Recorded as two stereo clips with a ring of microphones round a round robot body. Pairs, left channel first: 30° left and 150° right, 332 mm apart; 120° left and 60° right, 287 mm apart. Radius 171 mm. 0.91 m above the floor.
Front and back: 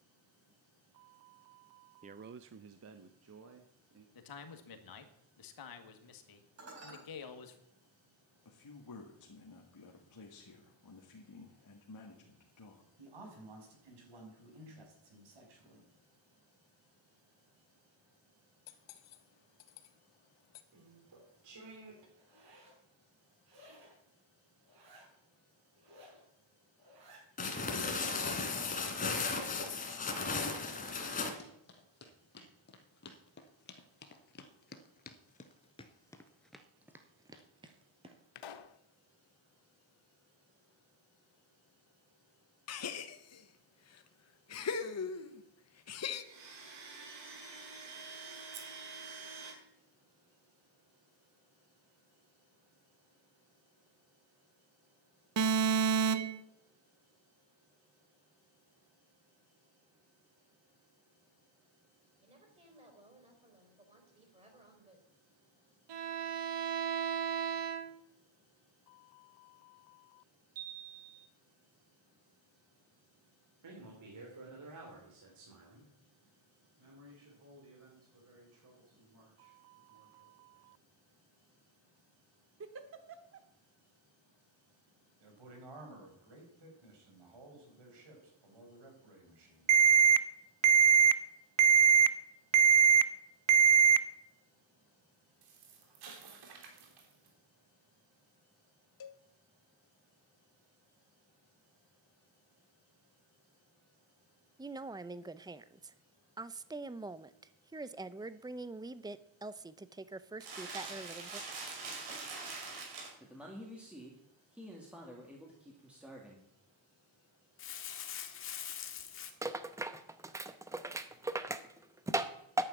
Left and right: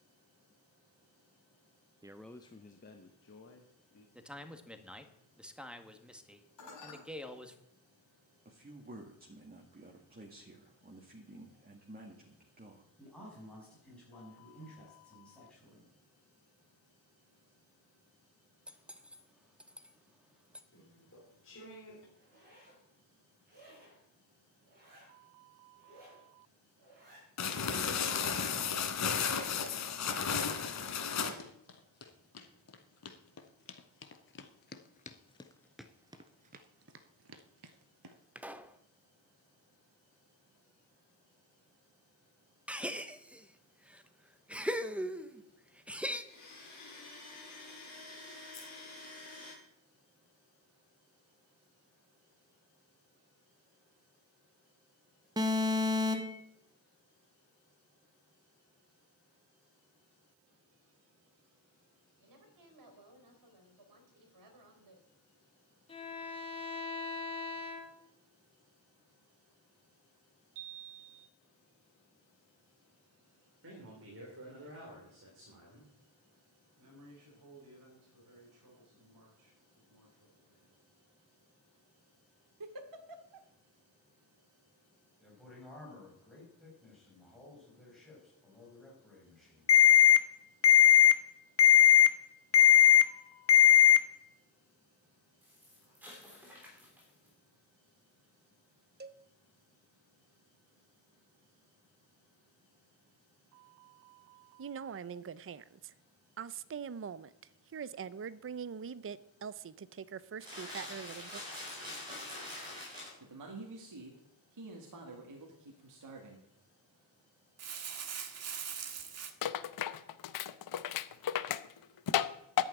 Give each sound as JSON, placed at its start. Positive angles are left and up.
{"t": 2.0, "sound": "a man speaking", "azimuth_deg": -115, "distance_m": 0.6}
{"t": 4.1, "sound": "a man speaking", "azimuth_deg": 25, "distance_m": 1.9}
{"t": 6.6, "sound": "dishes clattering", "azimuth_deg": 160, "distance_m": 4.5}
{"t": 8.4, "sound": "a man speaking", "azimuth_deg": 0, "distance_m": 2.0}
{"t": 13.0, "sound": "a man speaking", "azimuth_deg": -155, "distance_m": 6.0}
{"t": 18.7, "sound": "cutlery clinking", "azimuth_deg": 25, "distance_m": 1.1}
{"t": 20.7, "sound": "chewing", "azimuth_deg": 175, "distance_m": 3.0}
{"t": 22.1, "sound": "a zipper", "azimuth_deg": -125, "distance_m": 5.5}
{"t": 27.4, "sound": "crumpling", "azimuth_deg": 95, "distance_m": 2.0}
{"t": 31.4, "sound": "running footsteps", "azimuth_deg": 90, "distance_m": 3.0}
{"t": 38.4, "sound": "a pop", "azimuth_deg": 25, "distance_m": 0.8}
{"t": 42.7, "sound": "a gasp", "azimuth_deg": 25, "distance_m": 1.1}
{"t": 46.2, "sound": "a blender", "azimuth_deg": -165, "distance_m": 6.5}
{"t": 48.5, "sound": "scissors", "azimuth_deg": 180, "distance_m": 3.0}
{"t": 55.4, "sound": "an alarm", "azimuth_deg": -135, "distance_m": 1.0}
{"t": 62.2, "sound": "a woman speaking", "azimuth_deg": -80, "distance_m": 4.5}
{"t": 65.9, "sound": "a violin", "azimuth_deg": -165, "distance_m": 1.4}
{"t": 70.5, "sound": "a chime", "azimuth_deg": -100, "distance_m": 1.4}
{"t": 73.6, "sound": "a man speaking", "azimuth_deg": -115, "distance_m": 3.5}
{"t": 76.8, "sound": "a man speaking", "azimuth_deg": -100, "distance_m": 5.0}
{"t": 82.6, "sound": "a giggle", "azimuth_deg": -95, "distance_m": 1.1}
{"t": 85.2, "sound": "a man speaking", "azimuth_deg": -150, "distance_m": 5.0}
{"t": 89.7, "sound": "an alarm", "azimuth_deg": 170, "distance_m": 0.9}
{"t": 95.4, "sound": "an explosion", "azimuth_deg": -145, "distance_m": 3.5}
{"t": 99.0, "sound": "a cowbell", "azimuth_deg": -5, "distance_m": 1.0}
{"t": 104.6, "sound": "a woman speaking", "azimuth_deg": -75, "distance_m": 0.5}
{"t": 110.4, "sound": "crumpling", "azimuth_deg": -135, "distance_m": 5.5}
{"t": 113.2, "sound": "a man speaking", "azimuth_deg": -65, "distance_m": 2.0}
{"t": 117.6, "sound": "crumpling", "azimuth_deg": -25, "distance_m": 1.6}
{"t": 119.4, "sound": "a rattle", "azimuth_deg": 130, "distance_m": 0.7}